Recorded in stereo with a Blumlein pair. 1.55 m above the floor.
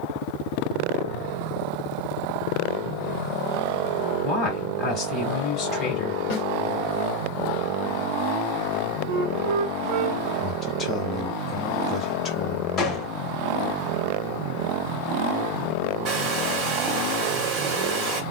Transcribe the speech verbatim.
Why? Asked the amused trader. I want to tell you all that he told me.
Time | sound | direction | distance
4.2 | a woman speaking | 30° left | 2.5 m
6.3 | a snare drum | 45° left | 1.7 m
9.1 | a flute | 40° right | 0.6 m
10.4 | a man speaking | 25° left | 0.6 m
12.8 | a gunshot | 30° left | 1.7 m
16.1 | a hair dryer | 35° right | 0.9 m